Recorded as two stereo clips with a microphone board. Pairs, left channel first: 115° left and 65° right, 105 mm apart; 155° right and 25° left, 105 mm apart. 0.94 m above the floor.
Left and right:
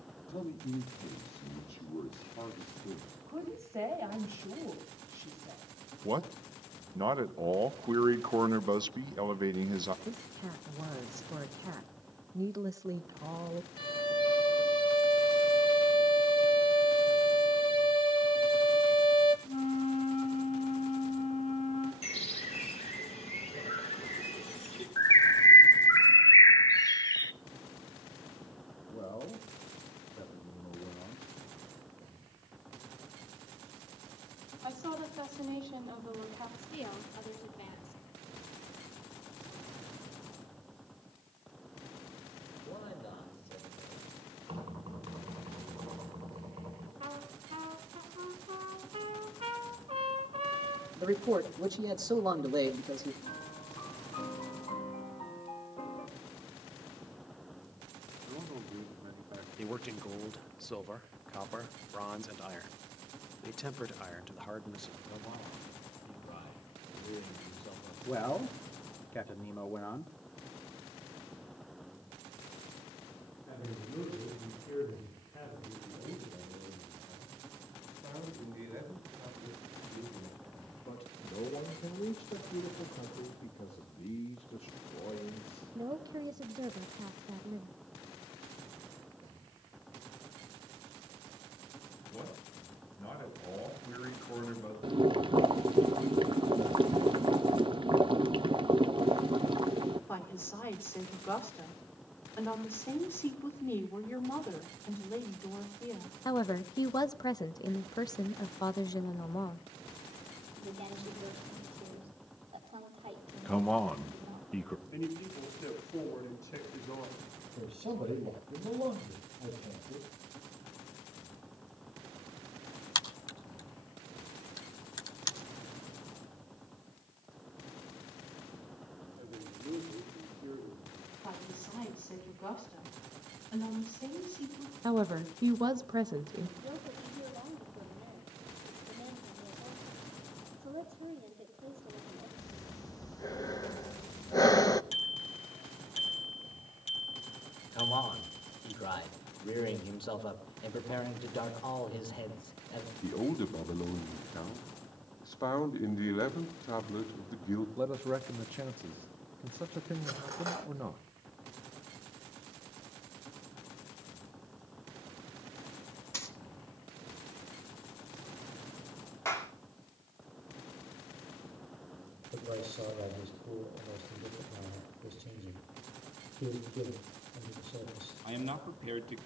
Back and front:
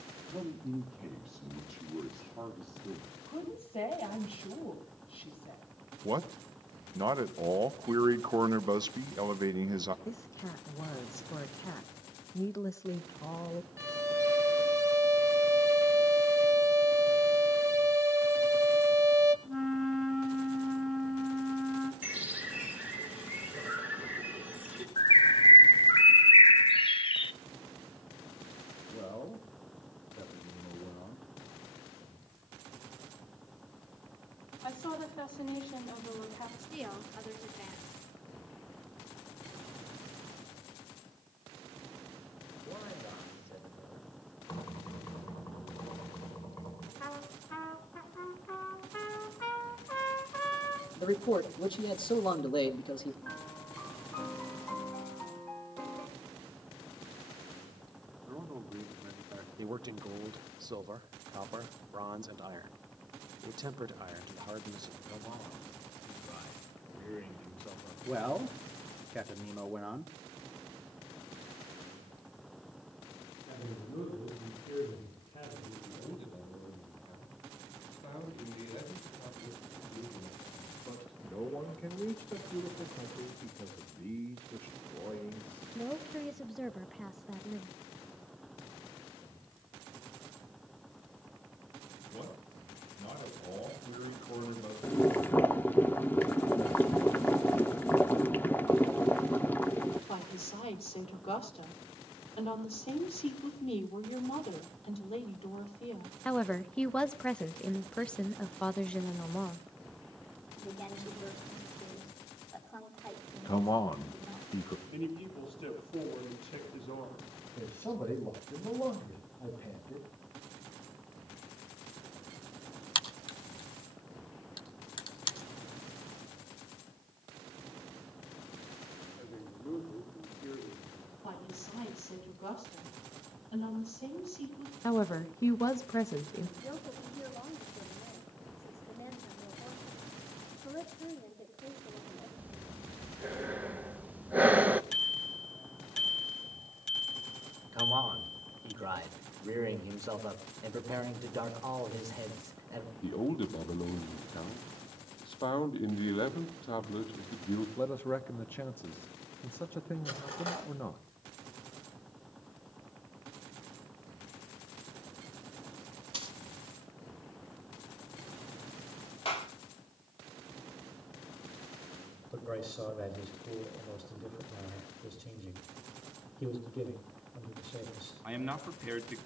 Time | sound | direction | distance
0.3 | a man speaking | 105° left | 1.9 m
3.3 | a woman speaking | 130° right | 5.5 m
6.0 | a man speaking | 25° right | 0.6 m
10.1 | a woman speaking | 110° right | 0.6 m
13.8 | a violin | 80° left | 1.1 m
19.4 | a flute | 115° left | 3 m
22.0 | a bird | 100° left | 3.5 m
25.0 | a bird | 170° left | 0.6 m
28.9 | a man speaking | 155° left | 1.5 m
34.6 | a woman speaking | 115° right | 3.5 m
36.6 | a woman speaking | 110° left | 1.7 m
42.6 | a man speaking | 135° left | 5 m
44.5 | knocking | 100° right | 9 m
47.0 | a trumpet | 95° right | 3.5 m
51.0 | a man speaking | 120° right | 1.3 m
53.2 | a piano | 130° left | 5.5 m
58.3 | a man speaking | 35° right | 1.3 m
59.6 | a man speaking | 30° left | 0.7 m
65.0 | a man speaking | 125° left | 3.5 m
68.0 | a man speaking | 100° left | 0.9 m
73.5 | a man speaking | 175° left | 8.5 m
75.8 | a man speaking | 135° right | 9 m
80.9 | a man speaking | 130° left | 2.5 m
85.8 | a woman speaking | 65° right | 0.7 m
92.1 | a man speaking | 175° right | 7.5 m
94.8 | boiling | 90° right | 0.6 m
100.1 | a woman speaking | straight behind | 2.5 m
106.2 | a woman speaking | 130° left | 0.7 m
110.6 | a woman speaking | 90° right | 3.5 m
113.5 | a man speaking | 165° right | 0.6 m
114.9 | a man speaking | 175° left | 7 m
117.5 | a man speaking | 90° right | 6.5 m
123.0 | a crack | 160° left | 1.5 m
129.2 | a man speaking | 95° right | 2.5 m
131.2 | a woman speaking | 170° right | 6.5 m
134.8 | a woman speaking | 105° right | 0.8 m
136.6 | a woman speaking | 95° right | 2.5 m
142.4 | breathing | 90° left | 0.6 m
144.9 | a bicycle bell | 120° left | 4 m
147.7 | a man speaking | 80° left | 2.0 m
153.0 | a man speaking | 165° left | 1.2 m
157.8 | a man speaking | 115° right | 0.8 m
160.1 | cutlery clinking | 130° right | 6 m
166.1 | a dropped coin | 50° left | 1.6 m
169.2 | a clap | 175° left | 2 m
172.3 | a man speaking | 80° right | 3 m
178.2 | a man speaking | 55° right | 1.9 m